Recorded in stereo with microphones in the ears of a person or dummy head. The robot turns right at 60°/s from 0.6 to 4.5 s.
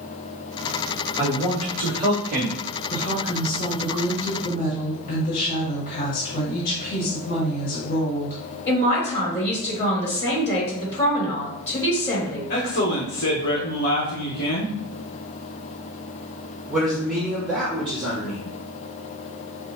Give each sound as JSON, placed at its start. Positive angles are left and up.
{"t": 1.2, "sound": "a man speaking", "azimuth_deg": 155, "distance_m": 2.0}
{"t": 2.9, "sound": "a woman speaking", "azimuth_deg": 40, "distance_m": 2.0}
{"t": 8.7, "sound": "a man speaking", "side_deg": 15, "distance_m": 2.0}
{"t": 12.5, "sound": "a man speaking", "side_deg": 55, "distance_m": 1.3}
{"t": 16.7, "sound": "a man speaking", "side_deg": -5, "distance_m": 1.9}